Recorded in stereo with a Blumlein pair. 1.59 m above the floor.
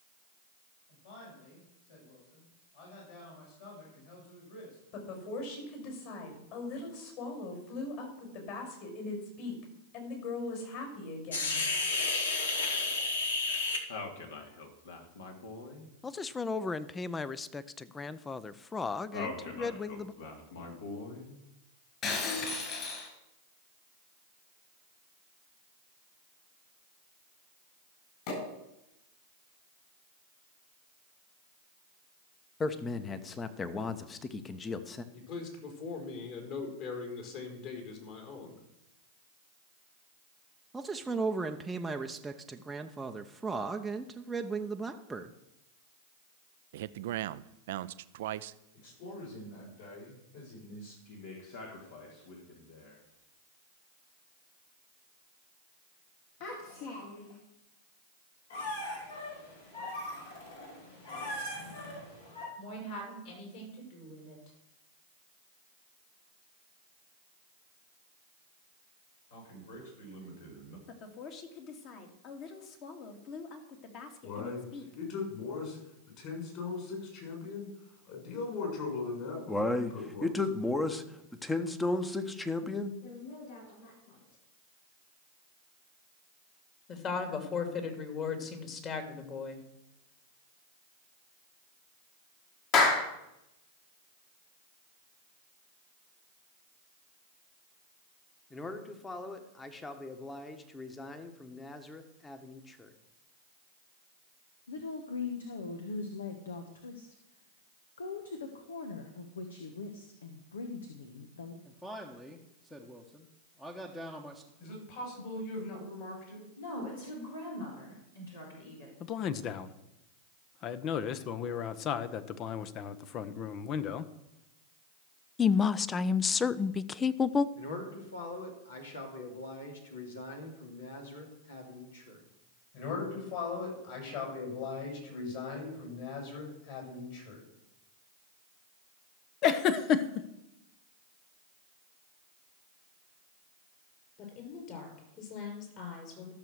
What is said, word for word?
And finally, said Wilson, I got down on my stomach and held to his wrist. But before she could decide, a little swallow flew up with the basket in its beak, and the girl was happy again. How can I help that, my boy? I'll just run over and pay my respects to Grandfather Frog and to Redwing the... How can I help that, my boy? First men had slapped their wads of sticky congealed sand. He placed before me a note bearing the same date as my own. I'll just run over and pay my respects to Grandfather Frog and to Redwing the Blackbird. They hit the ground, bounced twice. Explorers in that day, as in this. You make sacrifice with him there. Upsend. Moyne hadn't anything to do with it. How can breaks be limited enough? But before she could decide, a little swallow flew up with the basket Why, in its beak. It took Morris, the ten stone six champion, a deal more trouble than that. Why, it took Morris, the ten stone six champion. There was no doubt on that point. The thought of a forfeited reward seemed to stagger the boy. In order to follow it, I shall be obliged to resign from Nazareth Avenue Church. Little green toad whose leg doth twist, go to the corner of which you wist, and bring to me the... And finally, said Wilson, I got down on my... Is it possible you have not remarked it? No, it's your grandmother, interrupted Edith. The blind's down. I had noticed when we were outside that the blind was down at the front room window. He must, I am certain, be capable. In order to follow it, I shall be obliged to resign from Nazareth Avenue Church. In order to follow it, I shall be obliged to resign from Nazareth Avenue Church. But in the dark, his lamb's eyes were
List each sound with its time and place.
0.9 s a man speaking: 60° left, 6.5 m
4.9 s a woman speaking: 45° left, 6 m
11.3 s a hiss: 65° left, 1.8 m
13.9 s a man speaking: 60° left, 2.5 m
16.0 s a man speaking: 15° left, 0.7 m
19.1 s a man speaking: 60° left, 4 m
22.0 s breaking glass: 30° left, 4 m
28.3 s a pop: 45° left, 8.5 m
32.6 s a man speaking: 20° left, 1.1 m
35.1 s a man speaking: 45° left, 4 m
40.7 s a man speaking: 10° right, 0.8 m
46.7 s a man speaking: 55° right, 0.5 m
48.7 s a man speaking: 55° left, 6.5 m
51.0 s a man speaking: 60° left, 2.5 m
56.4 s a child speaking: 45° left, 2.5 m
58.5 s a squeak: 65° left, 5 m
62.6 s a woman speaking: 55° left, 7.5 m
69.3 s a man speaking: 65° left, 8 m
70.9 s a woman speaking: 40° left, 2.5 m
74.2 s a man speaking: 40° left, 6.5 m
79.5 s a man speaking: 10° left, 1.2 m
83.0 s a woman speaking: 45° left, 8 m
86.9 s a woman speaking: 30° left, 2.5 m
92.7 s a clap: 40° left, 2.5 m
98.5 s a man speaking: 15° left, 1.5 m
104.7 s a woman speaking: 70° left, 1.2 m
111.7 s a man speaking: 5° left, 1.2 m
114.6 s a woman speaking: 45° left, 7.5 m
116.6 s a woman speaking: 70° left, 3.5 m
119.0 s a man speaking: 35° left, 0.9 m
125.4 s a woman speaking: 20° left, 0.6 m
127.5 s a man speaking: 70° left, 2.5 m
132.7 s a man speaking: 50° left, 7.5 m
139.4 s a giggle: 35° left, 0.8 m
144.2 s a woman speaking: 35° left, 5.5 m